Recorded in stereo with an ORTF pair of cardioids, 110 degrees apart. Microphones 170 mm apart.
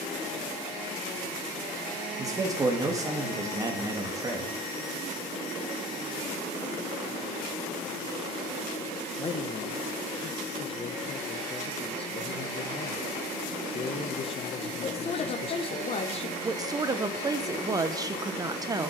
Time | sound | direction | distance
2.2 | a man speaking | 20° right | 1.8 m
9.2 | a man speaking | 35° left | 1.1 m
14.8 | a woman speaking | 40° left | 1.2 m
16.4 | a woman speaking | 20° right | 1.0 m